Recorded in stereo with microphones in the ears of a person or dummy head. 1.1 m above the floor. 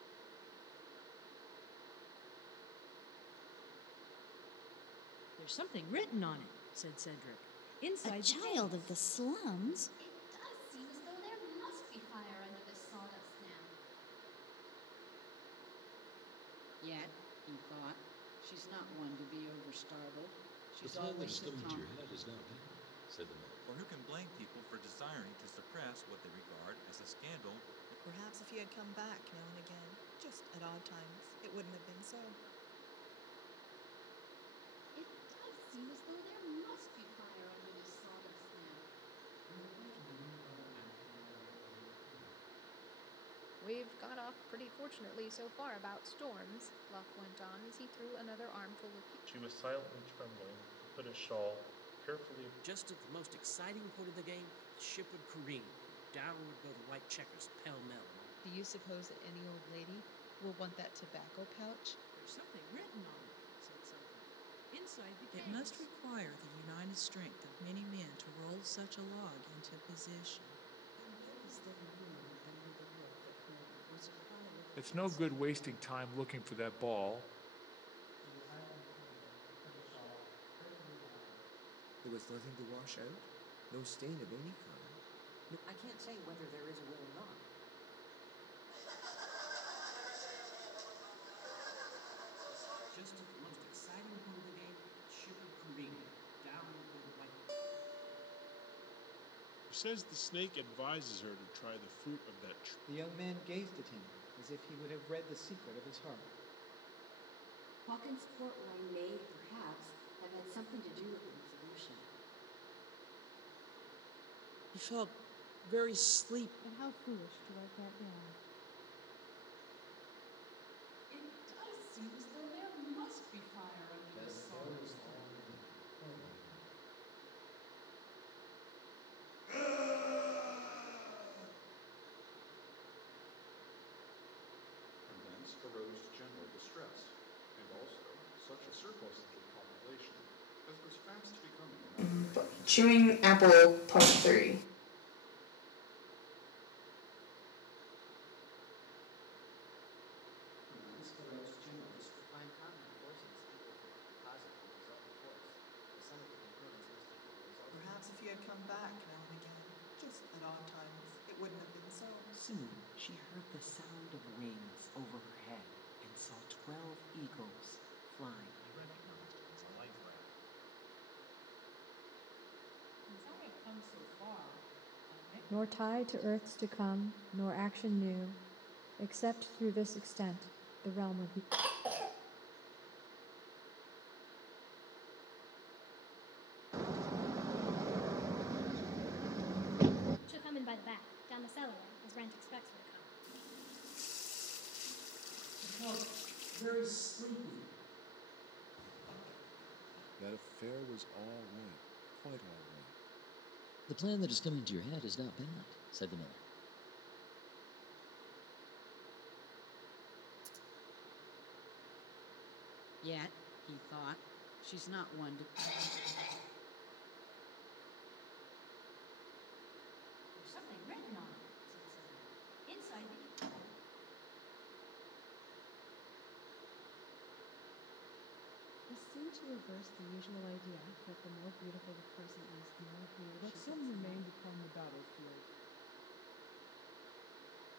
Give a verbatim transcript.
There's something written on it, said Cedric. Inside a child of the slums? It does seem as though there must be fire under the sawdust now. Yet, he thought, she's not one to be overstartled. She's the plan that has come into your head is now dead, said the man. For who can blame people for desiring to suppress what they regard as a scandal? Perhaps if he had come back now and again, just at odd times, it wouldn't have been so. It does seem as though there must be fire under this sawdust now. We've got off pretty fortunately so far about storms, Luck went on as he threw another armful of people. She was silently trembling, put a shawl carefully. Just at the most exciting point of the game, the ship would careen. Down would go the white checkers, pell-mell. Do you suppose that any old lady will want that tobacco pouch? There's something written on it, said something. Inside the case. It must require the united strength of many men to roll such a log into position. It's no good wasting time looking for that ball. There was nothing to wash out, no stain of any kind. No, I can't say whether there is a will or not. Just at the most exciting point of the game, ship would careen down with the white. He says the snake advises her to try the fruit of that tree. The young man gazed at him as if he would have read the secret of his heart. Hawkins' port wine may, perhaps, have had something to do with the resolution. He felt very sleepy. And how foolish to write that down. It does seem as though there must be fire under the sawdust. From thence arose general distress, and also such a surplus of the population as was fast becoming an Chewing Apple Part three. Perhaps if you had come back now and again, just at odd times, it wouldn't have been so. Soon she heard the sound of wings over her head and saw twelve eagles flying. He recognized it as a life raft. Since I have come so far, nor tied to earths to come, nor action new, except through this extent, the realm of the... She'll come in by the back, down the cellar way, as Rent expects her to come. She felt very sleepy. That affair was all right, quite all right. The plan that has come into your head is not bad, said the miller. Yet, he thought, she's not one to... There's something written on it, said Cedric. Inside the... This seemed to reverse the usual idea that the more beautiful the person is, the more beautiful. Let some remain upon the battlefield.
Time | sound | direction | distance
5.4 | a woman speaking | 30° left (ahead or behind) | 1.2 m
8.0 | a woman speaking | 30° left (ahead or behind) | 0.6 m
10.0 | a woman speaking | centre (ahead or behind) | 7 m
16.8 | a woman speaking | 45° right (ahead or behind) | 1.5 m
20.8 | a man speaking | centre (ahead or behind) | 2 m
23.7 | a man speaking | 85° right | 0.9 m
28.1 | a woman speaking | 40° right (ahead or behind) | 0.7 m
35.0 | a woman speaking | 55° right (ahead or behind) | 2.0 m
39.5 | a man speaking | 40° right (ahead or behind) | 8.5 m
43.6 | a woman speaking | centre (ahead or behind) | 0.6 m
49.3 | a man speaking | 5° right (ahead or behind) | 2 m
52.6 | a man speaking | 45° right (ahead or behind) | 0.8 m
58.4 | a woman speaking | 40° left (ahead or behind) | 0.7 m
62.2 | a woman speaking | 55° right (ahead or behind) | 1.5 m
65.3 | a woman speaking | 65° right (ahead or behind) | 1.0 m
71.0 | a woman speaking | 75° right (ahead or behind) | 3.5 m
74.8 | a man speaking | centre (ahead or behind) | 0.7 m
78.2 | a man speaking | 35° left (ahead or behind) | 9 m
82.0 | a man speaking | 40° right (ahead or behind) | 0.8 m
85.7 | a man speaking | 10° right (ahead or behind) | 2.5 m
88.7 | laughter | 15° right (ahead or behind) | 6 m
92.9 | a man speaking | 55° right (ahead or behind) | 6 m
97.5 | a guitar | 15° right (ahead or behind) | 2.5 m
99.7 | a man speaking | 30° left (ahead or behind) | 0.6 m
102.9 | a man speaking | 5° right (ahead or behind) | 1.8 m
107.9 | a woman speaking | 75° right (ahead or behind) | 2.5 m
114.7 | a woman speaking | 30° right (ahead or behind) | 0.7 m
116.6 | a woman speaking | 55° left (ahead or behind) | 0.7 m
121.1 | a woman speaking | 20° right (ahead or behind) | 9 m
124.1 | a man speaking | 30° left (ahead or behind) | 5.5 m
129.5 | a shout | 45° left (ahead or behind) | 9.5 m
135.1 | a man speaking | 10° left (ahead or behind) | 4 m
142.0 | chewing | 55° left (ahead or behind) | 0.5 m
144.0 | a gunshot | 35° right (ahead or behind) | 1.3 m
150.7 | a man speaking | 30° left (ahead or behind) | 9.5 m
152.2 | a man speaking | 25° left (ahead or behind) | 3.5 m
157.7 | a woman speaking | 65° left (ahead or behind) | 2.5 m
162.3 | a woman speaking | 5° left (ahead or behind) | 1.4 m
168.6 | a man speaking | 85° right | 5.5 m
173.1 | a woman speaking | 30° right (ahead or behind) | 6.5 m
175.5 | a woman speaking | 15° right (ahead or behind) | 0.5 m
181.5 | a cough | 10° right (ahead or behind) | 0.7 m
186.7 | a door slam | 20° right (ahead or behind) | 0.6 m
190.3 | a woman speaking | 35° left (ahead or behind) | 1.9 m
193.2 | a running tap | 75° left (ahead or behind) | 3.5 m
195.6 | a woman speaking | 20° left (ahead or behind) | 8.5 m
198.8 | a zipper | 35° left (ahead or behind) | 7.5 m
200.2 | a man speaking | 40° right (ahead or behind) | 0.7 m
203.9 | a man speaking | 25° left (ahead or behind) | 0.6 m
210.4 | scissors | 55° right (ahead or behind) | 3 m
213.0 | a woman speaking | 55° left (ahead or behind) | 0.7 m
215.6 | a cough | 85° left | 5.5 m
220.3 | a woman speaking | 5° left (ahead or behind) | 6.5 m
223.4 | a door slam | 75° right (ahead or behind) | 4 m
228.9 | a woman speaking | 25° left (ahead or behind) | 1.1 m
233.4 | a woman speaking | 55° left (ahead or behind) | 0.9 m